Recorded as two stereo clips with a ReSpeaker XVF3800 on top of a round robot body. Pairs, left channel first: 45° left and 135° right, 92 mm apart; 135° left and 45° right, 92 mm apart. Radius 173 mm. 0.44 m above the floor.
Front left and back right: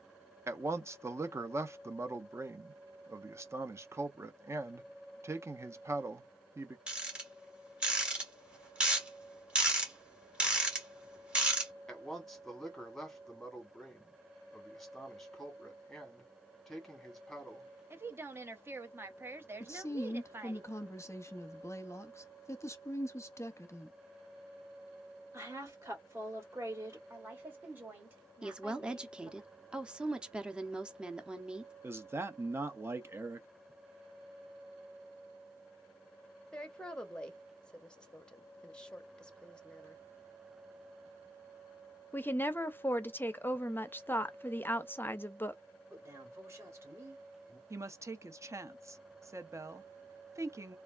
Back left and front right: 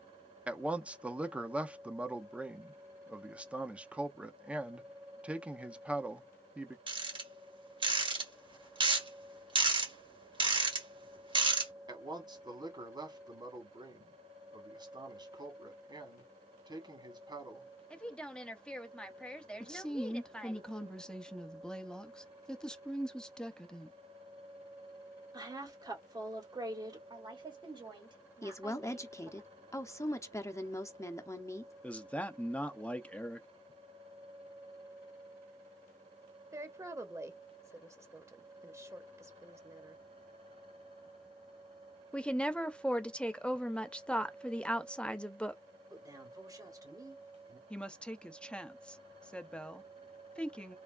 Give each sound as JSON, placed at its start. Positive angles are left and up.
{"t": 0.5, "sound": "a man speaking", "azimuth_deg": -110, "distance_m": 0.8}
{"t": 6.9, "sound": "a rattle", "azimuth_deg": -55, "distance_m": 1.9}
{"t": 11.9, "sound": "a man speaking", "azimuth_deg": -40, "distance_m": 2.0}
{"t": 17.9, "sound": "a woman speaking", "azimuth_deg": -160, "distance_m": 1.0}
{"t": 19.6, "sound": "a woman speaking", "azimuth_deg": 60, "distance_m": 0.9}
{"t": 25.3, "sound": "a woman speaking", "azimuth_deg": -80, "distance_m": 2.5}
{"t": 27.1, "sound": "a woman speaking", "azimuth_deg": -70, "distance_m": 2.5}
{"t": 28.4, "sound": "a woman speaking", "azimuth_deg": 150, "distance_m": 1.0}
{"t": 31.8, "sound": "a man speaking", "azimuth_deg": -165, "distance_m": 0.8}
{"t": 36.5, "sound": "a woman speaking", "azimuth_deg": -25, "distance_m": 1.0}
{"t": 42.1, "sound": "a woman speaking", "azimuth_deg": 70, "distance_m": 0.8}
{"t": 45.9, "sound": "a man speaking", "azimuth_deg": -80, "distance_m": 2.5}
{"t": 47.7, "sound": "a woman speaking", "azimuth_deg": -155, "distance_m": 0.8}